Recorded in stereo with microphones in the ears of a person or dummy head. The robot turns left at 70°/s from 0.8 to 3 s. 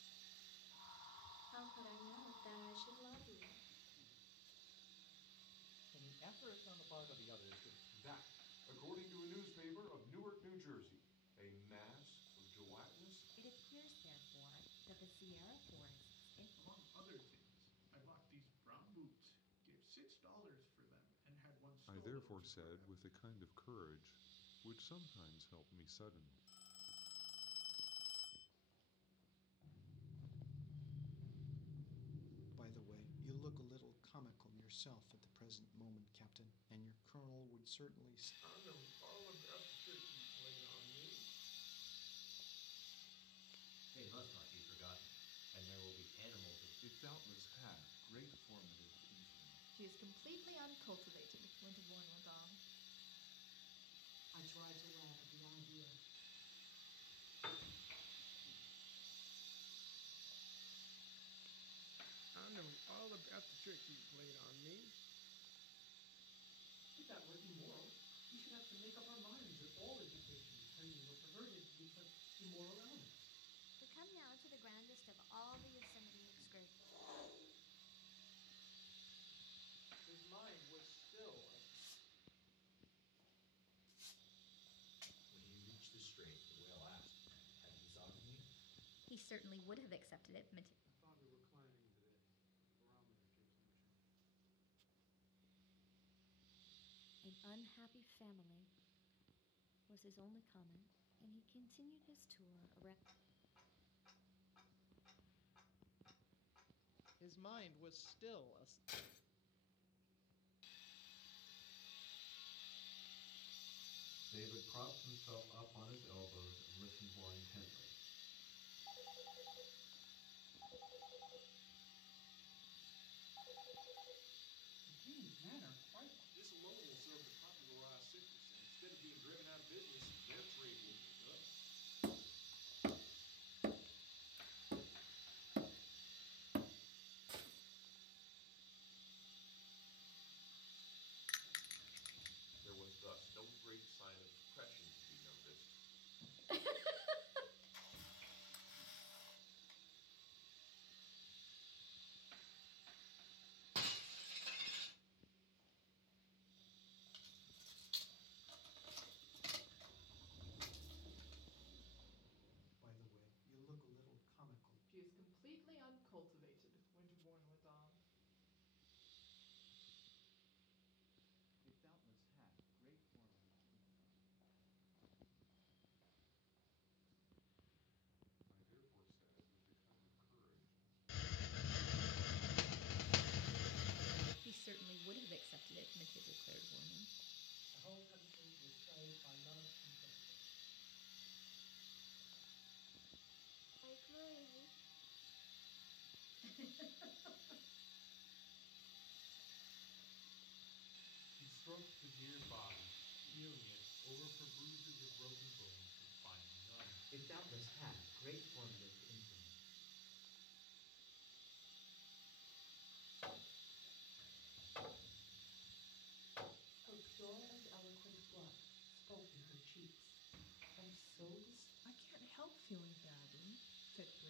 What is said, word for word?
How could I know that I should love you? Any effort on the part of the others to... That, according to a newspaper of Newark, New Jersey, a mass of gelatinous... It appears, therefore, that the Sierra Forest... Among other things, I bought these brown boots, gave six dollars for them, and had one stolen. I therefore said, with a kind of courage, which sometimes helped me sudden. By the way, you look a little comical yourself at the present moment, Captain, and your colonel would certainly... I know all about the trick you played on me. They must not be forgotten, and there will be animals that... It doubtless had great formative influence. She is completely uncultivated, Winterbourne went on. I tried to laugh at the idea. I know all about the trick you played on me. If that were immoral, we should have to make up our minds that all education and training were perverted to such immoral elements. We come now to the grandest of all the Yosemite excursions. His mind was still. When he reached the strait, the whale asked, "Had he thought of me?" He certainly would have accepted it. I thought we were climbing today. An unhappy family was his only comment, and he continued his tour around. His mind was still a... David propped himself up on his elbows and listened more intently. The king's men are quite... This alone will serve to popularize citrus, and instead of being driven out of business, their trade will pick up. There was thus no great sign of depression to be noticed. By the way, you look a little comical. She is completely uncultivated, Winterbourne went on. It doubtless had great form. I therefore said with a kind of courage. He certainly would have accepted it, Matilda declared warming. The whole country was saved by love and justice. I agree. He stroked the dear body, feeling it over for bruises or broken bones, but finding none. It doubtless had great formative influence. Her pure and eloquent blood spoke in her cheeks, and so dis- I can't help feeling badly, said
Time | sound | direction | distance
1.5 | a woman speaking | 125° left | 3 m
5.9 | a man speaking | 30° left (ahead or behind) | 1.8 m
7.9 | a man speaking | 10° left (ahead or behind) | 4 m
13.4 | a woman speaking | 65° left (ahead or behind) | 1.0 m
16.6 | a man speaking | 70° right (ahead or behind) | 3 m
21.9 | a man speaking | 20° left (ahead or behind) | 0.5 m
26.5 | a phone ringing | 55° left (ahead or behind) | 2 m
29.6 | breathing | 60° left (ahead or behind) | 3.5 m
32.6 | a man speaking | 25° left (ahead or behind) | 0.9 m
38.4 | a man speaking | 5° left (ahead or behind) | 5.5 m
43.9 | a man speaking | 40° left (ahead or behind) | 7 m
46.8 | a man speaking | 75° left (ahead or behind) | 1.6 m
49.8 | a woman speaking | 55° right (ahead or behind) | 1.0 m
54.3 | a woman speaking | 75° right (ahead or behind) | 3 m
57.4 | a piano | 5° left (ahead or behind) | 2.5 m
62.3 | a man speaking | 60° right (ahead or behind) | 0.6 m
67.0 | a man speaking | 15° left (ahead or behind) | 4 m
73.8 | a woman speaking | 70° left (ahead or behind) | 1.0 m
76.8 | a whoosh | 55° left (ahead or behind) | 2.5 m
80.1 | a woman speaking | 30° left (ahead or behind) | 3.5 m
81.7 | tearing paper | 20° right (ahead or behind) | 2.5 m
85.3 | a man speaking | 35° left (ahead or behind) | 5.5 m
89.1 | a woman speaking | 60° left (ahead or behind) | 0.9 m
90.8 | a man speaking | 20° right (ahead or behind) | 3 m
97.2 | a woman speaking | 10° left (ahead or behind) | 0.7 m
103.0 | ticking | centre (ahead or behind) | 4 m
107.2 | a woman speaking | 30° left (ahead or behind) | 0.5 m
108.9 | a gunshot | 45° left (ahead or behind) | 2.5 m
114.3 | a man speaking | 5° right (ahead or behind) | 4.5 m
118.9 | a phone ringing | centre (ahead or behind) | 5 m
124.9 | a woman speaking | 10° left (ahead or behind) | 7.5 m
126.3 | a man speaking | 70° right (ahead or behind) | 2.5 m
132.0 | hammering | 40° right (ahead or behind) | 0.8 m
137.3 | a gunshot | 30° right (ahead or behind) | 0.7 m
141.3 | a bell | 20° left (ahead or behind) | 0.6 m
142.6 | a man speaking | 30° left (ahead or behind) | 4 m
146.2 | a giggle | 20° right (ahead or behind) | 1.0 m
147.6 | a camera shutter | 65° left (ahead or behind) | 2.5 m
153.8 | breaking glass | 40° right (ahead or behind) | 2.5 m
157.1 | keys jangling | 30° right (ahead or behind) | 1.9 m
162.8 | a man speaking | 40° left (ahead or behind) | 4.5 m
164.9 | a woman speaking | centre (ahead or behind) | 2.5 m
171.6 | a man speaking | 10° right (ahead or behind) | 1.7 m
178.5 | a man speaking | 35° left (ahead or behind) | 7 m
181.1 | a hiss | 65° left (ahead or behind) | 0.5 m
184.4 | a woman speaking | 40° right (ahead or behind) | 0.8 m
187.7 | a man speaking | 10° left (ahead or behind) | 4.5 m
193.8 | laughter | 80° left | 0.7 m
196.4 | a giggle | 10° left (ahead or behind) | 5 m
201.4 | a man speaking | 15° left (ahead or behind) | 4 m
207.1 | a man speaking | centre (ahead or behind) | 4.5 m
213.2 | hammering | 5° left (ahead or behind) | 3 m
216.8 | a woman speaking | 30° left (ahead or behind) | 4.5 m
221.8 | a woman speaking | 65° left (ahead or behind) | 1.6 m